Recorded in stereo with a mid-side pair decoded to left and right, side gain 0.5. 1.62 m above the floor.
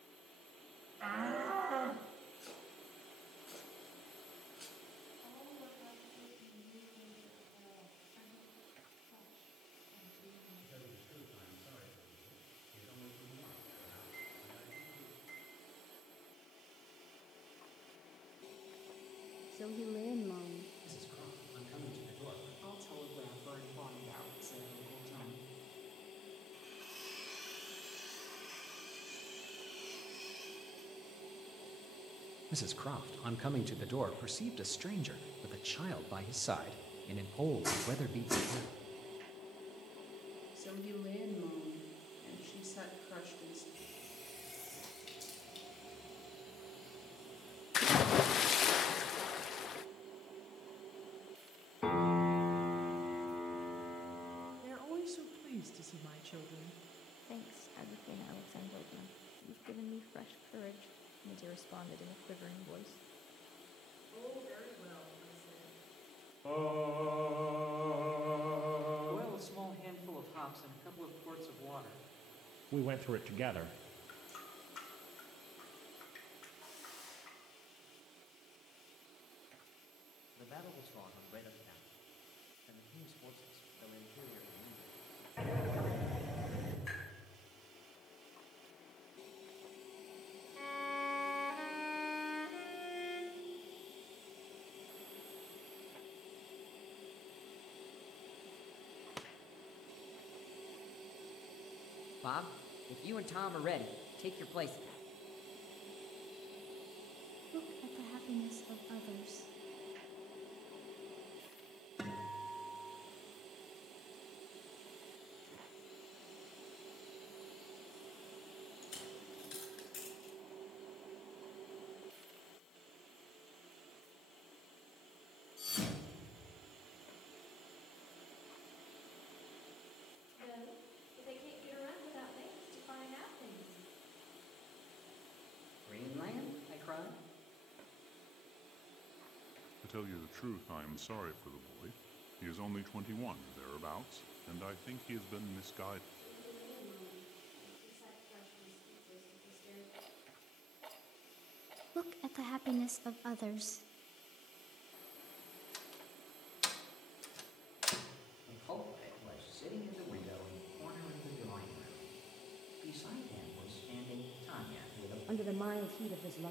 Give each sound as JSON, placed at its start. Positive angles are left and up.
{"t": 1.0, "sound": "a shout", "azimuth_deg": -30, "distance_m": 1.6}
{"t": 2.4, "sound": "chopping", "azimuth_deg": 10, "distance_m": 8.5}
{"t": 5.2, "sound": "a woman speaking", "azimuth_deg": 40, "distance_m": 9.0}
{"t": 10.6, "sound": "a man speaking", "azimuth_deg": 5, "distance_m": 5.5}
{"t": 14.1, "sound": "a microwave", "azimuth_deg": 50, "distance_m": 5.5}
{"t": 19.5, "sound": "a woman speaking", "azimuth_deg": 35, "distance_m": 0.5}
{"t": 20.8, "sound": "a man speaking", "azimuth_deg": 45, "distance_m": 4.0}
{"t": 22.6, "sound": "a woman speaking", "azimuth_deg": 35, "distance_m": 3.5}
{"t": 26.5, "sound": "cutlery clinking", "azimuth_deg": 0, "distance_m": 5.5}
{"t": 32.5, "sound": "a man speaking", "azimuth_deg": -20, "distance_m": 1.2}
{"t": 37.6, "sound": "footsteps", "azimuth_deg": 10, "distance_m": 5.0}
{"t": 40.5, "sound": "a woman speaking", "azimuth_deg": 45, "distance_m": 3.5}
{"t": 43.7, "sound": "a running tap", "azimuth_deg": 30, "distance_m": 6.0}
{"t": 47.7, "sound": "a splash", "azimuth_deg": 55, "distance_m": 0.7}
{"t": 51.8, "sound": "a piano", "azimuth_deg": 30, "distance_m": 3.0}
{"t": 54.6, "sound": "a woman speaking", "azimuth_deg": -35, "distance_m": 1.6}
{"t": 57.3, "sound": "a woman speaking", "azimuth_deg": 65, "distance_m": 0.8}
{"t": 64.1, "sound": "a woman speaking", "azimuth_deg": 10, "distance_m": 7.0}
{"t": 66.5, "sound": "singing", "azimuth_deg": 25, "distance_m": 3.0}
{"t": 69.1, "sound": "a man speaking", "azimuth_deg": 5, "distance_m": 4.5}
{"t": 72.7, "sound": "a man speaking", "azimuth_deg": -65, "distance_m": 0.5}
{"t": 74.1, "sound": "a running tap", "azimuth_deg": 60, "distance_m": 4.0}
{"t": 76.6, "sound": "a hiss", "azimuth_deg": 65, "distance_m": 7.0}
{"t": 80.4, "sound": "a man speaking", "azimuth_deg": 65, "distance_m": 1.9}
{"t": 85.4, "sound": "breathing", "azimuth_deg": 30, "distance_m": 3.0}
{"t": 86.9, "sound": "tapping", "azimuth_deg": 45, "distance_m": 8.0}
{"t": 90.6, "sound": "a violin", "azimuth_deg": 25, "distance_m": 1.8}
{"t": 99.2, "sound": "a pop", "azimuth_deg": -10, "distance_m": 0.7}
{"t": 102.2, "sound": "a man speaking", "azimuth_deg": 70, "distance_m": 0.7}
{"t": 107.5, "sound": "a woman speaking", "azimuth_deg": -60, "distance_m": 0.9}
{"t": 112.0, "sound": "a guitar", "azimuth_deg": -10, "distance_m": 3.0}
{"t": 118.8, "sound": "a dropped coin", "azimuth_deg": 65, "distance_m": 4.5}
{"t": 125.6, "sound": "a thud", "azimuth_deg": 50, "distance_m": 4.5}
{"t": 130.4, "sound": "a woman speaking", "azimuth_deg": 55, "distance_m": 5.0}
{"t": 135.9, "sound": "a man speaking", "azimuth_deg": 45, "distance_m": 4.0}
{"t": 139.8, "sound": "a man speaking", "azimuth_deg": -20, "distance_m": 0.5}
{"t": 146.1, "sound": "a woman speaking", "azimuth_deg": 55, "distance_m": 6.5}
{"t": 149.9, "sound": "a rattle", "azimuth_deg": -20, "distance_m": 3.0}
{"t": 151.9, "sound": "a woman speaking", "azimuth_deg": -35, "distance_m": 0.7}
{"t": 155.7, "sound": "a door slam", "azimuth_deg": 35, "distance_m": 1.6}
{"t": 158.5, "sound": "a man speaking", "azimuth_deg": 60, "distance_m": 4.5}
{"t": 165.3, "sound": "a woman speaking", "azimuth_deg": -20, "distance_m": 1.1}